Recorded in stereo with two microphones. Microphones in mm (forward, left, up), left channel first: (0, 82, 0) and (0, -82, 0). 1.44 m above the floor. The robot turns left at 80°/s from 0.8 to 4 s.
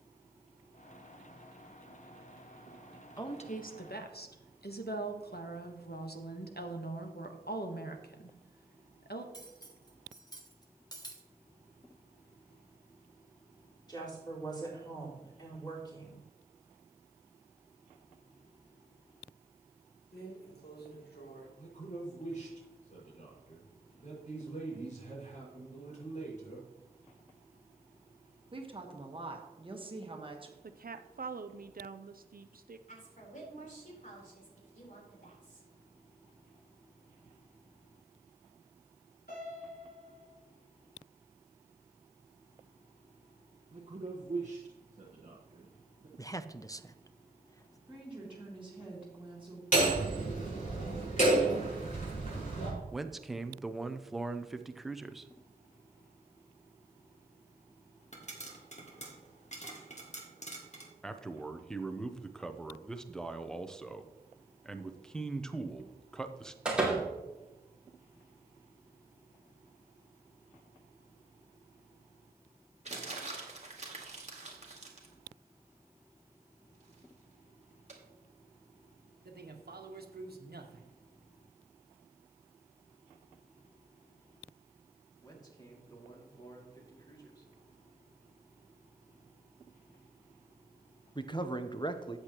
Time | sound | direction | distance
3.2 | a woman speaking | 155° left | 1.2 m
9.3 | cutlery clinking | 25° left (ahead or behind) | 1.2 m
13.9 | a woman speaking | 25° left (ahead or behind) | 4.5 m
20.1 | a drawer | 75° left (ahead or behind) | 3 m
21.6 | a man speaking | 50° left (ahead or behind) | 5.5 m
28.5 | a woman speaking | 30° right (ahead or behind) | 1.3 m
30.6 | a woman speaking | 65° right (ahead or behind) | 0.5 m
32.9 | a woman speaking | 50° left (ahead or behind) | 4 m
39.3 | a piano | 70° left (ahead or behind) | 6 m
43.7 | a man speaking | 50° right (ahead or behind) | 1.4 m
46.2 | a man speaking | 20° left (ahead or behind) | 0.5 m
47.9 | a woman speaking | 10° right (ahead or behind) | 2.5 m
49.7 | hammering | 55° left (ahead or behind) | 5 m
52.9 | a man speaking | centre (ahead or behind) | 0.6 m
58.1 | a pop | 45° left (ahead or behind) | 1.8 m
61.0 | a man speaking | 5° left (ahead or behind) | 0.8 m
66.7 | a door slam | 5° right (ahead or behind) | 2.5 m
72.8 | crumpling | 45° right (ahead or behind) | 2.0 m
79.2 | a man speaking | 75° right (ahead or behind) | 1.5 m
85.2 | a man speaking | 25° left (ahead or behind) | 2.5 m
91.2 | a man speaking | 30° left (ahead or behind) | 0.8 m